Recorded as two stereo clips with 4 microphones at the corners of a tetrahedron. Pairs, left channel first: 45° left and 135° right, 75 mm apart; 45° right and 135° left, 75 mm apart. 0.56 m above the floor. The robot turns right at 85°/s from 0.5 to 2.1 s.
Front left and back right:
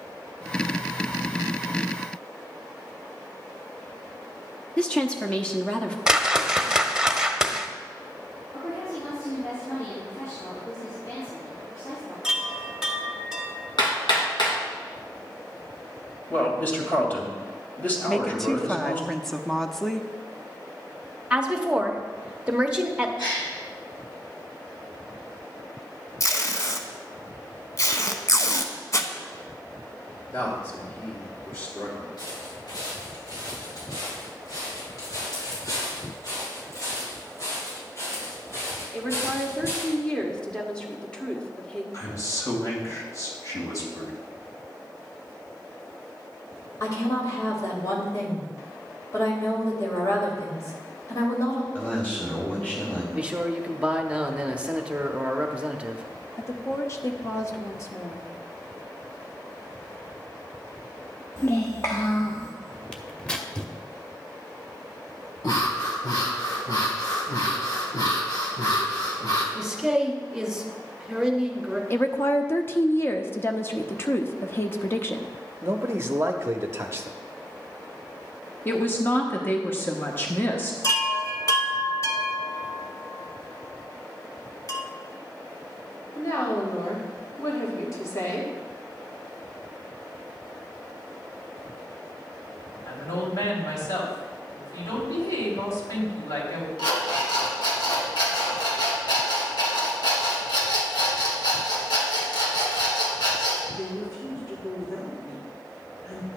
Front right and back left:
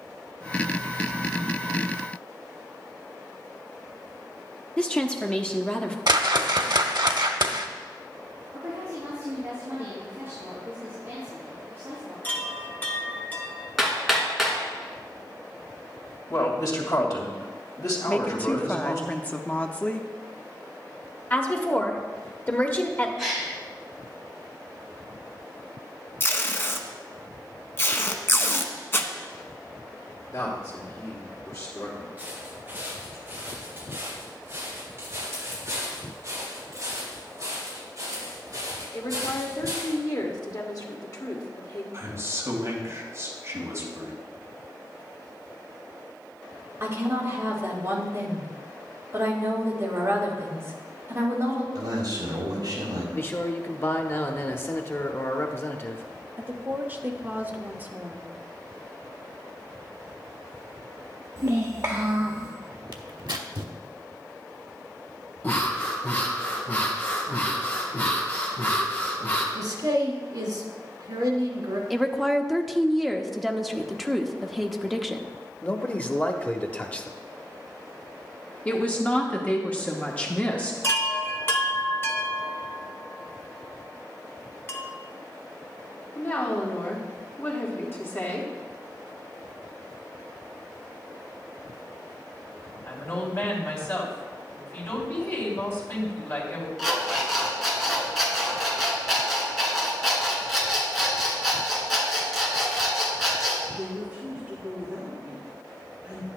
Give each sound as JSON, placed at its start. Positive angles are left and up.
{"t": 4.8, "sound": "a woman speaking", "azimuth_deg": 0, "distance_m": 0.9}
{"t": 6.1, "sound": "a whoosh", "azimuth_deg": 145, "distance_m": 0.7}
{"t": 8.5, "sound": "a woman speaking", "azimuth_deg": 80, "distance_m": 4.0}
{"t": 12.2, "sound": "a chime", "azimuth_deg": -65, "distance_m": 1.2}
{"t": 13.8, "sound": "hammering", "azimuth_deg": 45, "distance_m": 3.0}
{"t": 16.3, "sound": "a man speaking", "azimuth_deg": -15, "distance_m": 2.5}
{"t": 18.1, "sound": "a woman speaking", "azimuth_deg": -30, "distance_m": 0.6}
{"t": 21.3, "sound": "a woman speaking", "azimuth_deg": -70, "distance_m": 1.0}
{"t": 23.2, "sound": "a gasp", "azimuth_deg": 45, "distance_m": 4.0}
{"t": 26.2, "sound": "tape being pulled", "azimuth_deg": 10, "distance_m": 0.9}
{"t": 30.3, "sound": "a man speaking", "azimuth_deg": 5, "distance_m": 2.5}
{"t": 32.2, "sound": "footsteps", "azimuth_deg": 65, "distance_m": 4.5}
{"t": 38.9, "sound": "a woman speaking", "azimuth_deg": -30, "distance_m": 1.4}
{"t": 41.9, "sound": "a man speaking", "azimuth_deg": 85, "distance_m": 3.0}
{"t": 46.8, "sound": "a woman speaking", "azimuth_deg": 85, "distance_m": 3.0}
{"t": 51.8, "sound": "a man speaking", "azimuth_deg": 115, "distance_m": 4.0}
{"t": 53.1, "sound": "a man speaking", "azimuth_deg": -70, "distance_m": 0.9}
{"t": 56.4, "sound": "a woman speaking", "azimuth_deg": 80, "distance_m": 1.0}
{"t": 61.4, "sound": "a child speaking", "azimuth_deg": 95, "distance_m": 0.8}
{"t": 62.9, "sound": "tearing paper", "azimuth_deg": 125, "distance_m": 0.9}
{"t": 65.4, "sound": "breathing", "azimuth_deg": 20, "distance_m": 2.0}
{"t": 69.5, "sound": "a man speaking", "azimuth_deg": 140, "distance_m": 2.0}
{"t": 71.9, "sound": "a woman speaking", "azimuth_deg": 45, "distance_m": 0.7}
{"t": 75.6, "sound": "a man speaking", "azimuth_deg": -100, "distance_m": 0.7}
{"t": 78.7, "sound": "a woman speaking", "azimuth_deg": 10, "distance_m": 1.0}
{"t": 80.8, "sound": "a chime", "azimuth_deg": 10, "distance_m": 1.2}
{"t": 86.2, "sound": "a woman speaking", "azimuth_deg": 10, "distance_m": 3.0}
{"t": 92.8, "sound": "a woman speaking", "azimuth_deg": 15, "distance_m": 4.0}
{"t": 96.8, "sound": "an alarm clock", "azimuth_deg": 45, "distance_m": 3.5}
{"t": 103.7, "sound": "a woman speaking", "azimuth_deg": 70, "distance_m": 2.5}